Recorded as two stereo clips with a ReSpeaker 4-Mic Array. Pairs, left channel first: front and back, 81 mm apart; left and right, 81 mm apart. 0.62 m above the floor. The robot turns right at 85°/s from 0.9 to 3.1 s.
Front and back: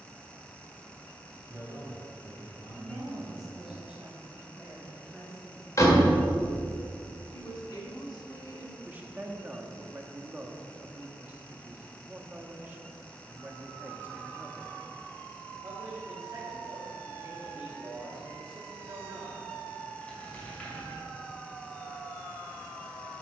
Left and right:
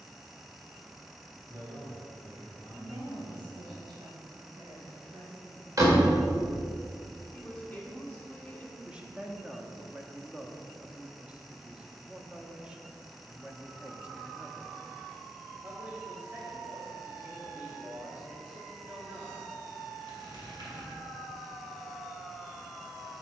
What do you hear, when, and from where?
1.5 s a man speaking: 140° right, 3 m; by 3.8 s 5° right, 3 m
2.8 s a woman speaking: 125° right, 3 m; by 5.7 s 100° right, 3 m
5.8 s a door slam: 45° right, 1.7 m
7.3 s a woman speaking: 20° left, 1.6 m
8.8 s a man speaking: 150° right, 0.8 m
15.6 s a man speaking: 135° right, 1.4 m
20.0 s a squeak: 75° right, 2.5 m